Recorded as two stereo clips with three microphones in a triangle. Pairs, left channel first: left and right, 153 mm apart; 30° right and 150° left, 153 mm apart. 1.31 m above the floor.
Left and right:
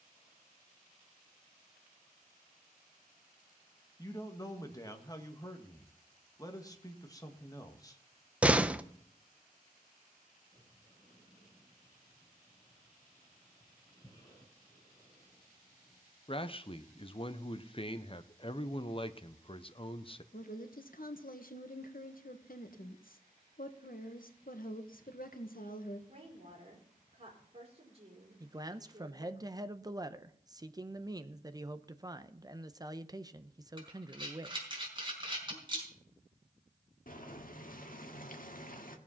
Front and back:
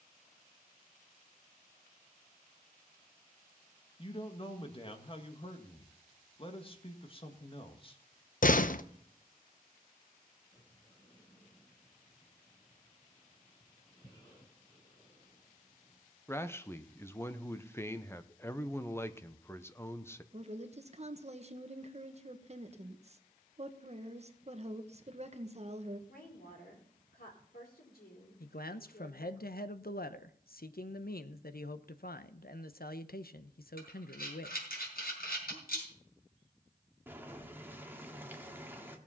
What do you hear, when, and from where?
4.0 s a man speaking: 25° left, 1.6 m
8.4 s a door slam: 10° right, 0.6 m
10.5 s breathing: 25° left, 5 m
16.3 s a man speaking: 40° left, 0.8 m
20.3 s a woman speaking: 110° left, 1.2 m
26.1 s a woman speaking: 40° right, 4.5 m
28.4 s a man speaking: 25° right, 0.8 m
33.8 s breathing: 30° right, 4.5 m
37.1 s boiling: 75° left, 1.5 m